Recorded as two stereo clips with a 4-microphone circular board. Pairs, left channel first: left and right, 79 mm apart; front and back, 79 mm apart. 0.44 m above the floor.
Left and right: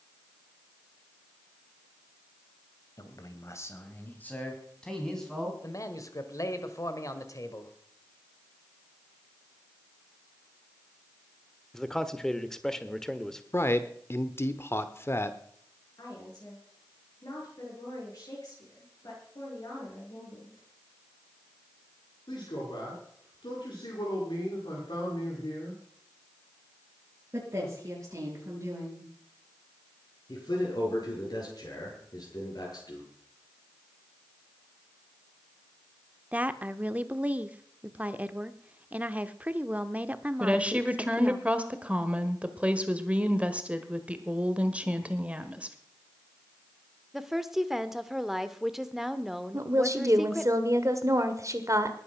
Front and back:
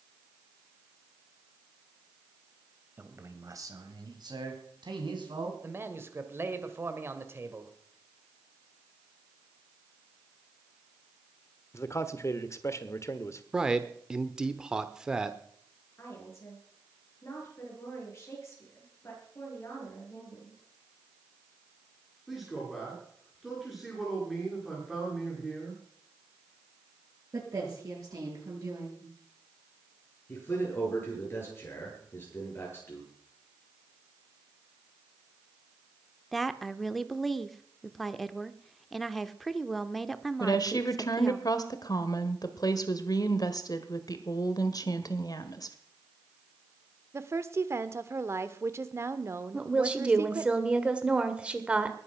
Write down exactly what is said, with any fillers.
Don't blame my son any, sir. Tain't his fault. The manuscript lay before me on the table. The concentrated expression returned to his right in deep hot fat. I answer, not for the glory of Shakespeare, but for the honor of England. Please go back. Don't you see what it'll mean if I'm found near here? But this he abstained from doing. He flitted over to the desk chair, his thin back stooped. That I really believe, replied Edward, and I have pretty well made up my mind. But as she returned across the common, the place was reinvested with the old enchanting Yamas. The first event of her life, which is now known. What will she do when Sylvia goes north, she thought.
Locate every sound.
3.0 s a man speaking: 120° left, 2.0 m; by 5.5 s 175° left, 3.5 m
5.6 s a man speaking: 125° left, 1.6 m
11.7 s a man speaking: 10° left, 1.2 m
13.5 s a man speaking: 105° left, 0.9 m
16.0 s a woman speaking: 55° left, 8 m
22.3 s a man speaking: 90° left, 6.5 m
27.3 s a woman speaking: 140° right, 7.5 m
30.3 s a man speaking: 60° left, 8 m
36.3 s a woman speaking: 85° right, 0.8 m
40.4 s a woman speaking: 20° right, 1.3 m
47.1 s a woman speaking: 170° right, 0.9 m
49.5 s a woman speaking: 110° right, 1.7 m